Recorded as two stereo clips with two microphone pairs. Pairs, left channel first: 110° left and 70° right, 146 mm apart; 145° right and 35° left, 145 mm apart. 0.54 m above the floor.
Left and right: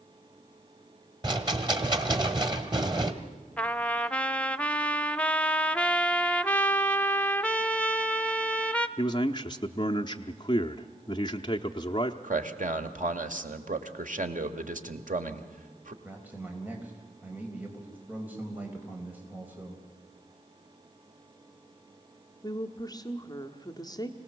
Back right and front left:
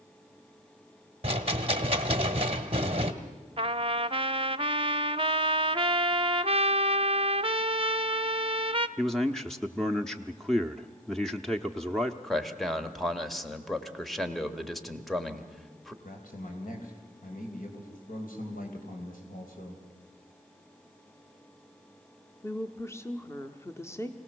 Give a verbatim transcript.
He was anxious that Bernard should be cleared, that he should take up his rifle. Crashed down upon us an abrupt crescendo of the distant drumming. Perhaps in my next, I may be able to throw some light upon this also. We will pursue her for the sake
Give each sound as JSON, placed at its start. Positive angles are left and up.
{"t": 1.2, "sound": "a rattle", "azimuth_deg": -10, "distance_m": 1.4}
{"t": 3.6, "sound": "a trumpet", "azimuth_deg": 35, "distance_m": 0.6}
{"t": 9.0, "sound": "a man speaking", "azimuth_deg": 135, "distance_m": 0.7}
{"t": 12.2, "sound": "a man speaking", "azimuth_deg": -55, "distance_m": 1.6}
{"t": 16.0, "sound": "a man speaking", "azimuth_deg": -145, "distance_m": 3.0}
{"t": 22.4, "sound": "a woman speaking", "azimuth_deg": 155, "distance_m": 1.1}